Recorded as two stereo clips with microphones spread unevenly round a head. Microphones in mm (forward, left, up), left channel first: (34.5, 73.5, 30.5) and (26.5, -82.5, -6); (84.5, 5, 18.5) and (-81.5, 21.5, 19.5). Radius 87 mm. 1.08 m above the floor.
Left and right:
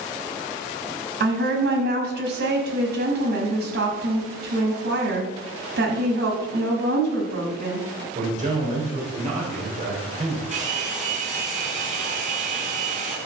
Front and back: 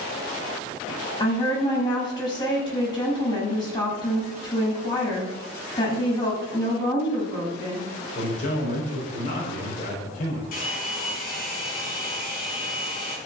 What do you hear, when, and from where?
1.2 s a woman speaking: 75° right, 6 m
8.2 s a man speaking: 55° right, 4 m
10.5 s a hair dryer: 50° right, 5.5 m